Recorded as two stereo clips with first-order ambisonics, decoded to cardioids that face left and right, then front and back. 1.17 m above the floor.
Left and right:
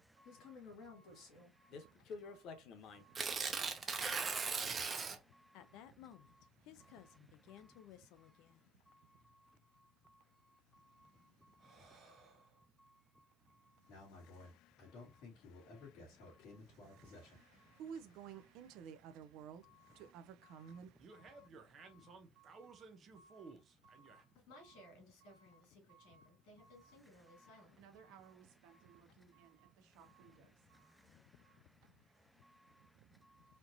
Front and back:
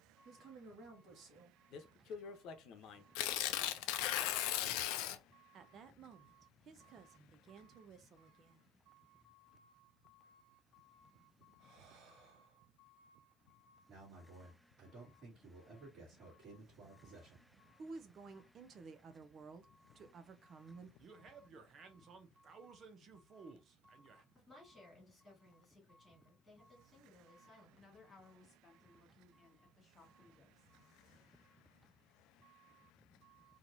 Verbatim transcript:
He's coming around, Lucille. This peculiar reflection of mine. At that moment, his cousin began to whistle again. Now, my boy, I don't think you will ever guess how it came into our possession. Who is going into the other world to overcome them? You have your hands on thousands, you fools, and you... With my share in discovering the secret chamber, they have been singularly silent. Another hour was spent in looking in at the shop windows.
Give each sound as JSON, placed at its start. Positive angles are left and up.
{"t": 0.2, "sound": "a woman speaking", "azimuth_deg": 125, "distance_m": 1.8}
{"t": 1.7, "sound": "a man speaking", "azimuth_deg": 45, "distance_m": 0.9}
{"t": 3.1, "sound": "tearing paper", "azimuth_deg": -15, "distance_m": 0.5}
{"t": 5.5, "sound": "a woman speaking", "azimuth_deg": 120, "distance_m": 0.6}
{"t": 11.6, "sound": "breathing", "azimuth_deg": -155, "distance_m": 1.6}
{"t": 13.9, "sound": "a man speaking", "azimuth_deg": 120, "distance_m": 2.0}
{"t": 17.8, "sound": "a woman speaking", "azimuth_deg": -120, "distance_m": 0.6}
{"t": 21.0, "sound": "a man speaking", "azimuth_deg": -140, "distance_m": 0.6}
{"t": 24.4, "sound": "a woman speaking", "azimuth_deg": 85, "distance_m": 2.5}
{"t": 27.8, "sound": "a woman speaking", "azimuth_deg": -70, "distance_m": 1.2}